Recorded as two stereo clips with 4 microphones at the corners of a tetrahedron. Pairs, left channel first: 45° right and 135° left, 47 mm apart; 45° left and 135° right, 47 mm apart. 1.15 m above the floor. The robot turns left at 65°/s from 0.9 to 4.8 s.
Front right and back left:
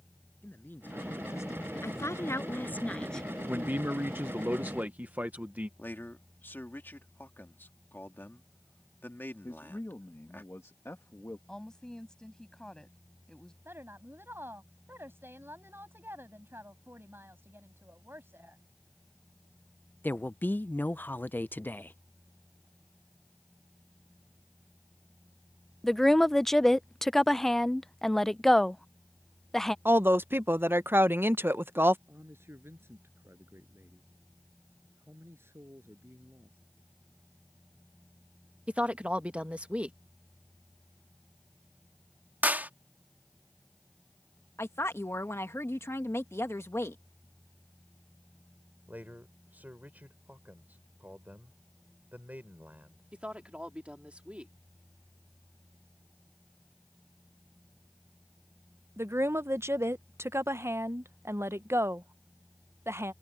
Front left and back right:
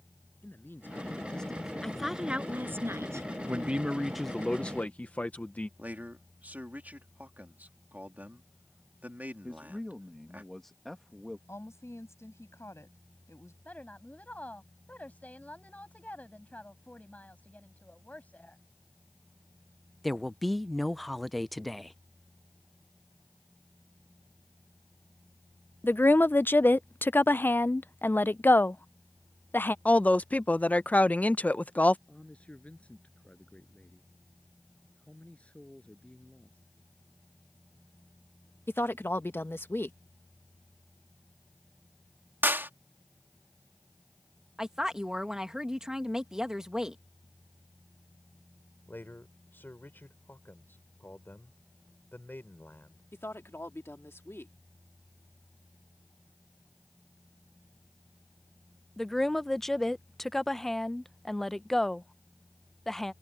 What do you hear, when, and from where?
0.4 s a man speaking: straight ahead; by 1.7 s 50° right
1.8 s a woman speaking: 35° right; by 3.3 s 130° right
3.5 s a man speaking: straight behind; by 5.7 s 95° left
5.8 s a man speaking: 85° right
9.4 s a man speaking: 40° right
11.5 s a woman speaking: 30° left
13.7 s a woman speaking: 100° left
20.0 s a woman speaking: 45° right
25.8 s a woman speaking: 35° left
29.9 s a woman speaking: 100° left
32.1 s a man speaking: 110° left
38.7 s a woman speaking: 75° left
42.4 s a clap: 175° right
44.6 s a woman speaking: 60° right
48.9 s a man speaking: 85° left
53.1 s a woman speaking: 70° left
59.0 s a woman speaking: 130° left